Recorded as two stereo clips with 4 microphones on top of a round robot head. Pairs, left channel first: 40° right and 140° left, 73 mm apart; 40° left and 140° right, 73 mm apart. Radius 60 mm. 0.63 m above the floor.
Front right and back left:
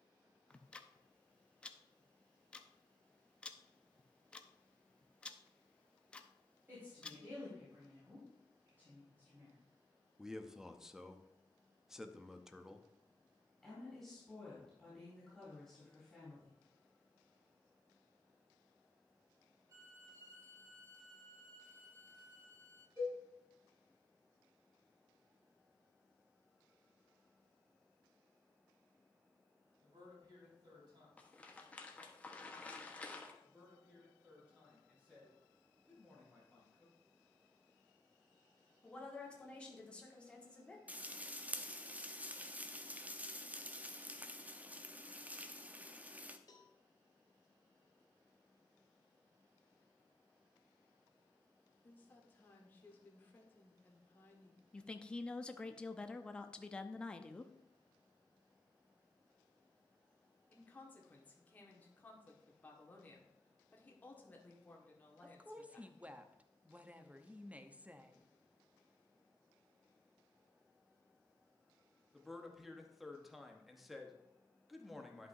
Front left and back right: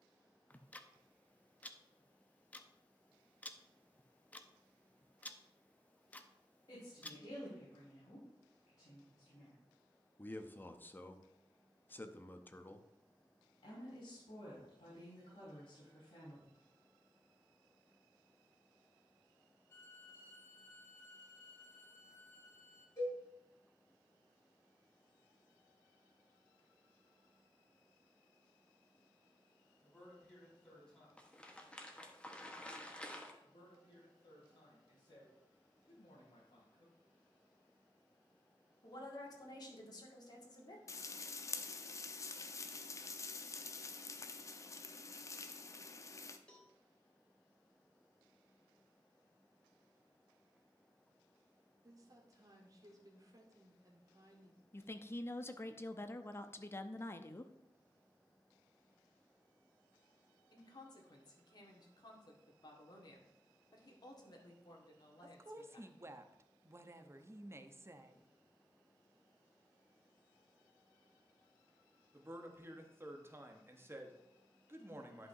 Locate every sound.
0.5 s ticking: 15° left, 0.7 m
6.7 s a woman speaking: 80° left, 4 m
10.2 s a man speaking: 65° left, 0.7 m
13.6 s a woman speaking: 45° left, 4 m
19.7 s a violin: 90° left, 1.7 m
23.0 s a cowbell: 90° left, 4.5 m
29.8 s a man speaking: 120° left, 4 m
31.2 s a rattle: 5° right, 1.2 m
33.4 s a man speaking: 65° left, 3 m
38.8 s a woman speaking: 35° left, 2 m
40.9 s frying: 75° left, 0.7 m
46.5 s a cowbell: 30° right, 1.3 m
51.8 s a woman speaking: 105° right, 1.4 m
54.7 s a woman speaking: 30° left, 0.6 m
60.5 s a woman speaking: 25° left, 1.8 m
65.2 s a woman speaking: 160° right, 0.7 m
72.1 s a man speaking: 135° right, 1.2 m